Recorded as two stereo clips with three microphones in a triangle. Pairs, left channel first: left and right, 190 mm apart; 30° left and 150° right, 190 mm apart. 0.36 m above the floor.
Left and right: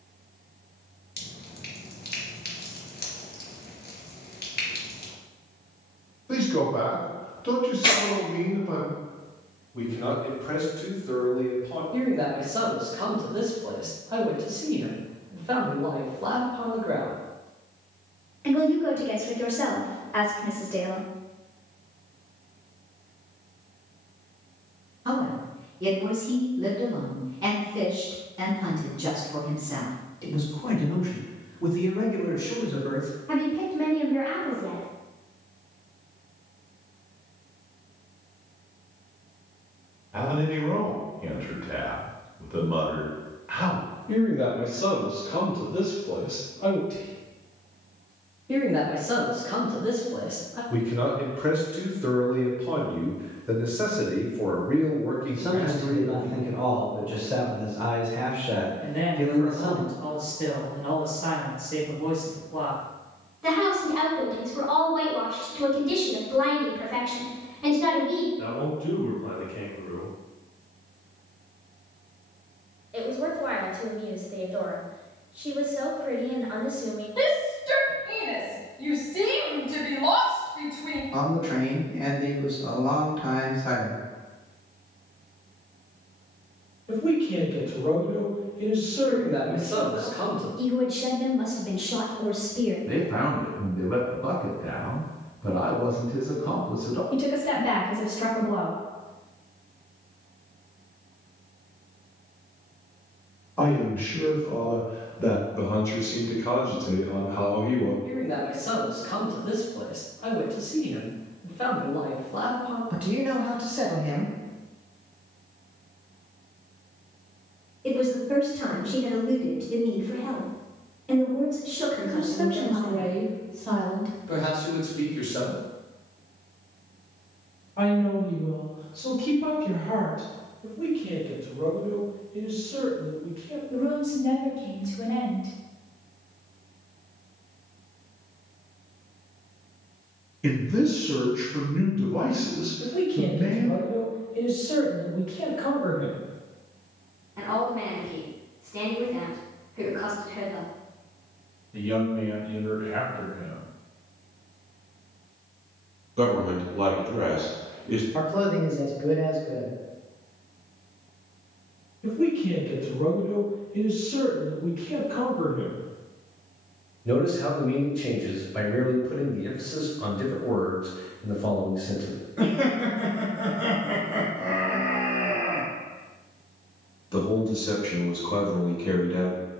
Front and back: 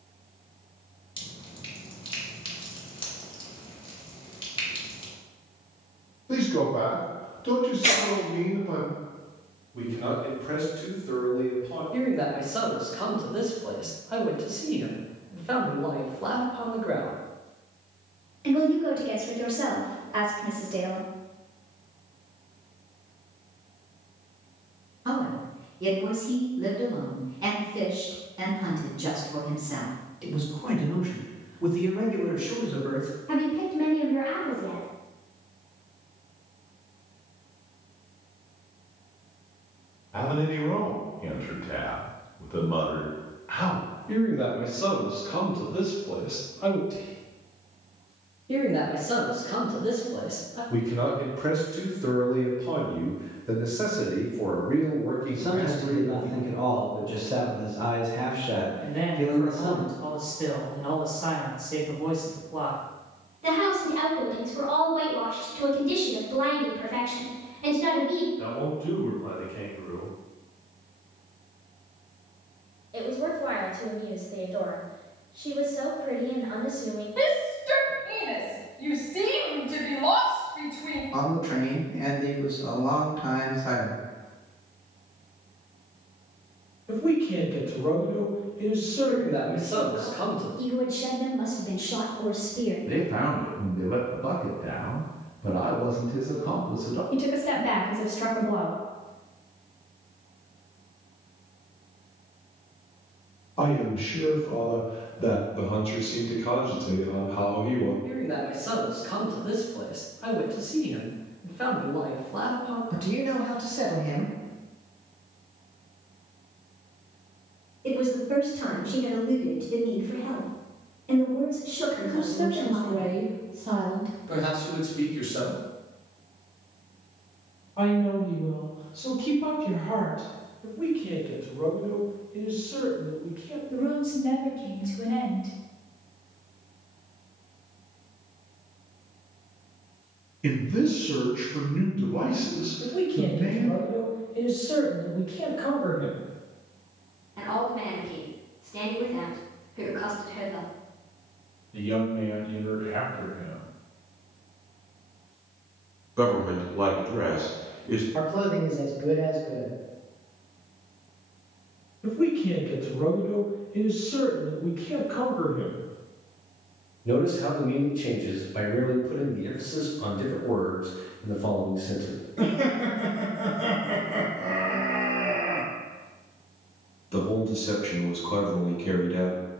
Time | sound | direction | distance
1.2 | dripping | 85° left | 0.6 m
6.3 | a man speaking | 15° left | 1.5 m
7.8 | tearing paper | 40° left | 0.7 m
9.7 | a man speaking | 160° left | 1.6 m
11.9 | a man speaking | 70° right | 0.8 m
18.4 | a woman speaking | 165° left | 1.0 m
25.1 | a woman speaking | 120° right | 1.1 m
30.2 | a man speaking | 130° left | 0.9 m
33.3 | a woman speaking | 20° left | 1.4 m
40.1 | a man speaking | 25° right | 0.9 m
44.1 | a man speaking | 120° left | 1.1 m
46.9 | whispering | 170° left | 0.9 m
48.5 | a man speaking | 160° right | 1.5 m
50.7 | a man speaking | 150° right | 0.8 m
55.3 | a man speaking | 160° right | 0.9 m
58.8 | a man speaking | 125° left | 1.8 m
63.4 | a woman speaking | straight behind | 1.6 m
68.4 | a man speaking | 100° left | 1.4 m
72.9 | a woman speaking | 160° right | 0.8 m
77.2 | a shout | 100° left | 1.6 m
81.1 | a man speaking | 75° left | 1.3 m
86.9 | a man speaking | 140° left | 1.8 m
89.0 | a man speaking | 165° right | 0.8 m
90.6 | a woman speaking | straight ahead | 0.9 m
92.9 | a man speaking | 20° left | 1.7 m
97.1 | a woman speaking | 50° left | 1.0 m
103.6 | a man speaking | 20° left | 0.9 m
105.5 | a man speaking | 30° left | 0.9 m
108.0 | a man speaking | 130° left | 1.7 m
112.9 | a man speaking | 170° right | 1.0 m
117.8 | a woman speaking | 175° right | 2.0 m
122.0 | a woman speaking | 175° left | 1.2 m
124.3 | a man speaking | 155° left | 1.5 m
127.8 | a woman speaking | 85° left | 1.2 m
130.6 | a man speaking | 75° right | 0.9 m
133.7 | a woman speaking | 30° left | 1.5 m
140.4 | a man speaking | 175° right | 1.7 m
142.8 | a man speaking | 80° left | 1.4 m
147.4 | a woman speaking | 135° right | 1.1 m
151.7 | a man speaking | 160° right | 1.1 m
156.2 | a man speaking | 85° right | 0.9 m
158.1 | a man speaking | 145° left | 1.1 m
162.0 | a man speaking | 115° left | 1.9 m
167.1 | a man speaking | 5° left | 1.1 m
172.4 | laughter | 160° right | 1.4 m
177.1 | a man speaking | 40° left | 1.0 m